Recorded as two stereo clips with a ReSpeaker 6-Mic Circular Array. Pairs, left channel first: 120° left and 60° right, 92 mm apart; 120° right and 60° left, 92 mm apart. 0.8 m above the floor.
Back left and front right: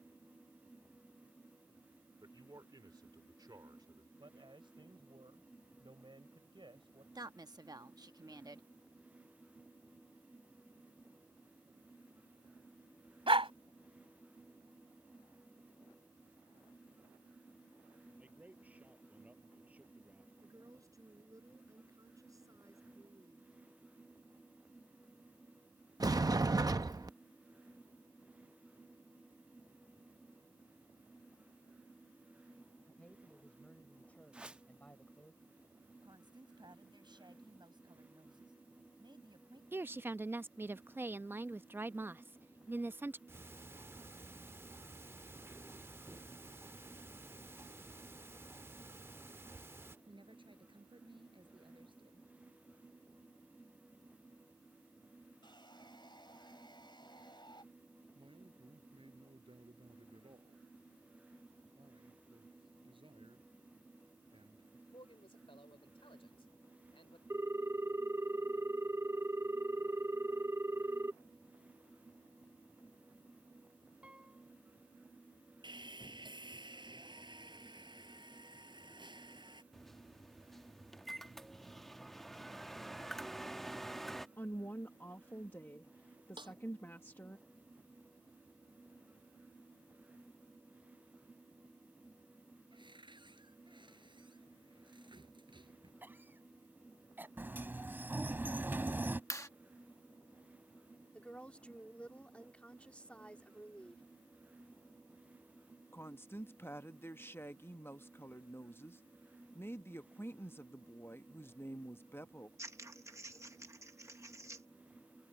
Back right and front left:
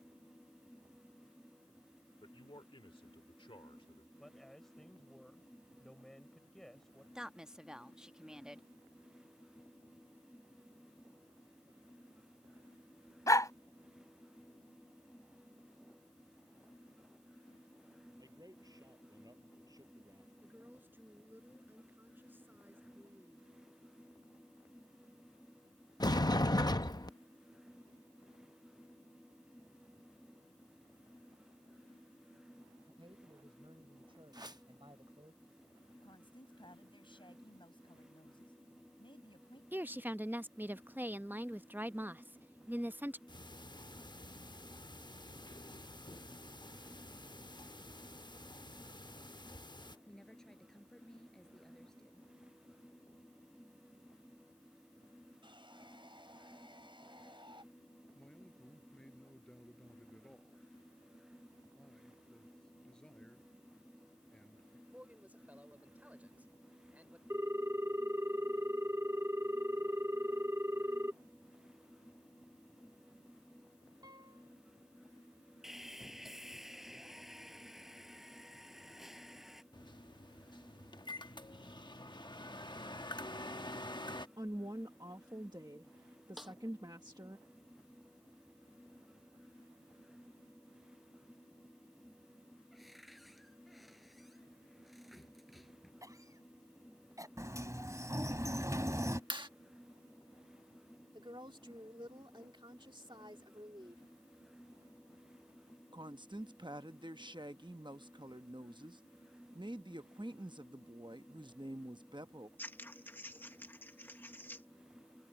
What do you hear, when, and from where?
2.2 s a man speaking: 105° right
4.2 s a man speaking: 35° right
7.2 s a woman speaking: 20° right
13.3 s a dog barking: 70° right
18.2 s a man speaking: 15° left
20.4 s a woman speaking: 10° right
26.0 s a sliding door: 95° right
32.9 s a woman speaking: 45° left
34.3 s a whoosh: 20° left
36.0 s a woman speaking: 95° right
39.7 s a woman speaking: 5° right
43.3 s ticking: 120° right
50.1 s a woman speaking: 35° right
55.4 s sawing: 85° left
58.1 s a man speaking: 40° right
64.9 s a man speaking: 130° left
67.3 s a ringtone: straight ahead
74.0 s a piano: 15° left
75.6 s sawing: 25° right
79.7 s a microwave: 155° right
84.4 s a woman speaking: 60° left
86.4 s a snare drum: 30° right
92.7 s a cupboard door: 30° right
96.0 s a cough: 10° left
97.4 s a sliding door: 5° left
99.3 s a clap: 70° left
101.1 s a woman speaking: 45° left
105.9 s a woman speaking: 60° left
112.6 s scissors: 70° right